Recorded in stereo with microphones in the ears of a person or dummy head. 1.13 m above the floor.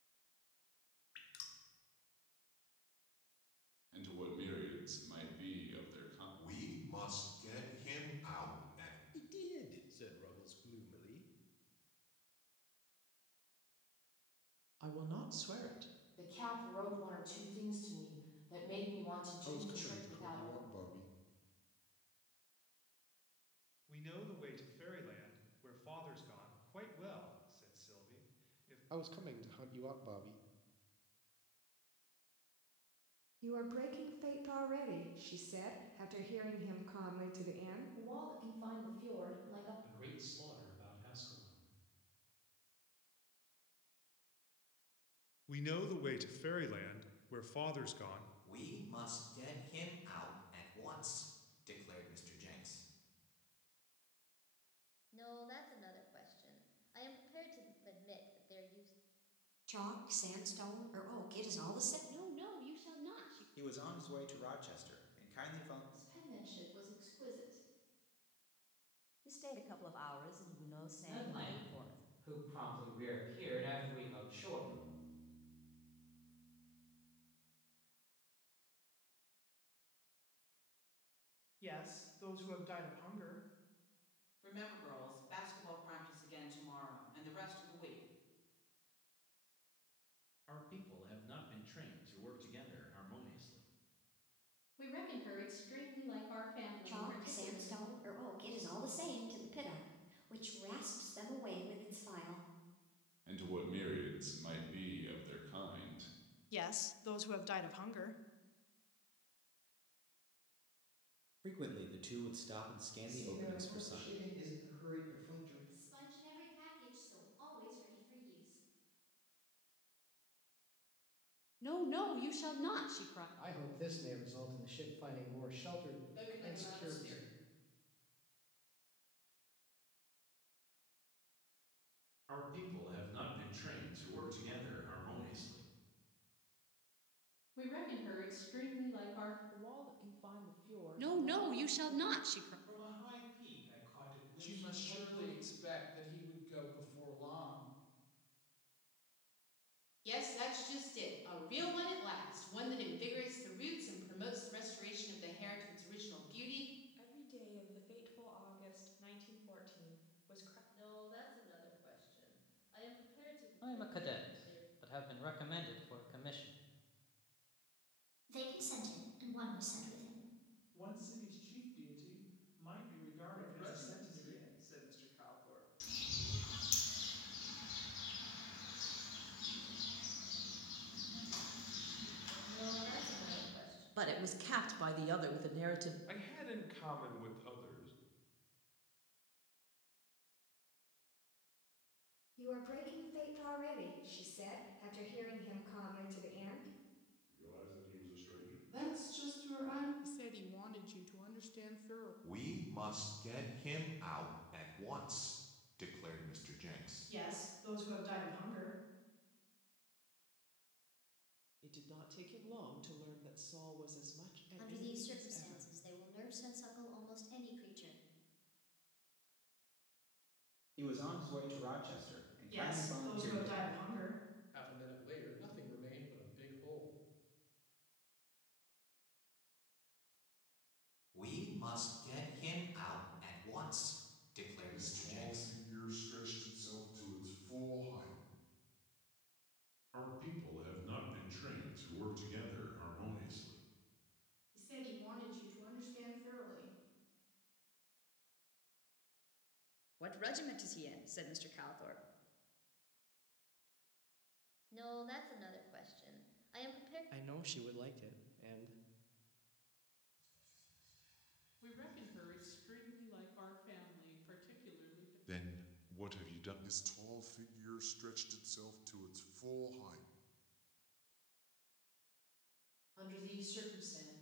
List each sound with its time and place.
1.1 s dripping: 60° left (ahead or behind), 1.0 m
3.9 s a man speaking: 75° right (ahead or behind), 1.5 m
6.4 s a man speaking: 80° left, 3 m
9.1 s a man speaking: 35° left (ahead or behind), 0.6 m
14.8 s a woman speaking: 75° right (ahead or behind), 0.7 m
16.2 s a woman speaking: 20° left (ahead or behind), 2.5 m
19.4 s a man speaking: 30° left (ahead or behind), 0.7 m
23.9 s a man speaking: centre (ahead or behind), 1.4 m
28.9 s a man speaking: 25° right (ahead or behind), 0.5 m
33.4 s a woman speaking: 70° right (ahead or behind), 0.7 m
38.0 s a woman speaking: 45° right (ahead or behind), 1.2 m
39.8 s a man speaking: 40° right (ahead or behind), 2 m
45.5 s a man speaking: 40° left (ahead or behind), 0.5 m
48.5 s a man speaking: 50° left (ahead or behind), 1.6 m
55.1 s a woman speaking: 15° left (ahead or behind), 0.9 m
59.7 s a woman speaking: 75° right (ahead or behind), 1.2 m
62.1 s a woman speaking: 35° right (ahead or behind), 0.5 m
63.6 s a man speaking: 50° left (ahead or behind), 1.0 m
65.9 s a woman speaking: 70° right (ahead or behind), 3.5 m
69.2 s a woman speaking: 10° left (ahead or behind), 0.7 m
71.0 s a man speaking: 20° right (ahead or behind), 2.5 m
74.7 s a piano: 25° right (ahead or behind), 1.7 m
81.6 s a woman speaking: 10° left (ahead or behind), 1.3 m
84.4 s a woman speaking: 30° left (ahead or behind), 2.5 m
90.5 s a man speaking: 10° left (ahead or behind), 1.3 m
94.8 s a woman speaking: 40° left (ahead or behind), 2 m
96.8 s a woman speaking: 10° right (ahead or behind), 1.7 m
103.3 s a man speaking: 35° right (ahead or behind), 1.1 m
106.5 s a woman speaking: 75° left (ahead or behind), 0.5 m
111.4 s a man speaking: 20° right (ahead or behind), 0.7 m
113.0 s a man speaking: 70° right (ahead or behind), 4 m
115.7 s a woman speaking: 80° right, 3 m
121.6 s a woman speaking: 15° left (ahead or behind), 0.6 m
123.4 s a man speaking: 5° right (ahead or behind), 1.5 m
126.2 s a man speaking: 40° left (ahead or behind), 3 m
132.3 s a man speaking: 65° right (ahead or behind), 3.5 m
137.6 s a woman speaking: 60° left (ahead or behind), 1.4 m
139.5 s a woman speaking: 25° right (ahead or behind), 0.6 m
141.0 s a woman speaking: 50° right (ahead or behind), 0.6 m
142.7 s a man speaking: 70° right (ahead or behind), 3 m
144.4 s a woman speaking: 80° left, 2 m
150.1 s a woman speaking: 30° left (ahead or behind), 2 m
157.0 s a woman speaking: 25° left (ahead or behind), 1.7 m
160.7 s a woman speaking: 30° left (ahead or behind), 2.5 m
163.6 s a man speaking: 20° left (ahead or behind), 0.6 m
168.3 s a woman speaking: 85° right, 2.5 m
170.7 s a woman speaking: 15° left (ahead or behind), 2 m
173.3 s a woman speaking: 55° left (ahead or behind), 3 m
175.8 s a bird: 60° left (ahead or behind), 2.5 m
182.5 s a woman speaking: 65° right (ahead or behind), 2 m
184.0 s a woman speaking: 55° right (ahead or behind), 0.8 m
186.1 s a man speaking: centre (ahead or behind), 1.3 m
192.4 s a woman speaking: 80° left, 2 m
197.3 s a man speaking: 70° right (ahead or behind), 2.5 m
198.7 s a woman speaking: 30° right (ahead or behind), 3.5 m
200.0 s a woman speaking: 25° left (ahead or behind), 0.6 m
202.2 s a man speaking: 5° right (ahead or behind), 0.9 m
207.1 s a woman speaking: 75° right (ahead or behind), 3 m
211.6 s a woman speaking: 25° right (ahead or behind), 0.8 m
214.6 s a woman speaking: 55° left (ahead or behind), 1.3 m
220.8 s a man speaking: 20° right (ahead or behind), 1.6 m
222.5 s a woman speaking: 70° right (ahead or behind), 4 m
224.5 s a man speaking: 60° left (ahead or behind), 2 m
231.1 s a man speaking: 85° left, 2.5 m
234.7 s a man speaking: 25° right (ahead or behind), 3 m
239.9 s a man speaking: 70° right (ahead or behind), 2.5 m
244.5 s a woman speaking: 85° right, 3 m
250.0 s a woman speaking: 40° left (ahead or behind), 0.7 m
254.7 s a woman speaking: 5° right (ahead or behind), 0.9 m
257.1 s a man speaking: 65° right (ahead or behind), 0.5 m
260.2 s whispering: 80° right, 3.5 m
261.6 s a woman speaking: 60° left (ahead or behind), 1.4 m
265.3 s a man speaking: centre (ahead or behind), 0.6 m
266.6 s a man speaking: 65° right (ahead or behind), 0.5 m
273.0 s a woman speaking: 15° right (ahead or behind), 2.5 m